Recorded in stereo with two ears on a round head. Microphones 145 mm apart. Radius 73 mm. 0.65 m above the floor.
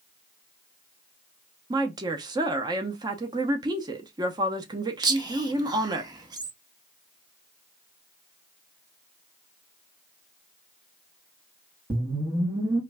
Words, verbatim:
My dear sir, I emphatically repeat it. Your father's convictions do him honor.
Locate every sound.
1.7 s a woman speaking: 25° right (ahead or behind), 0.7 m
5.0 s whispering: 25° right (ahead or behind), 1.1 m
11.9 s a whoosh: 20° right (ahead or behind), 1.1 m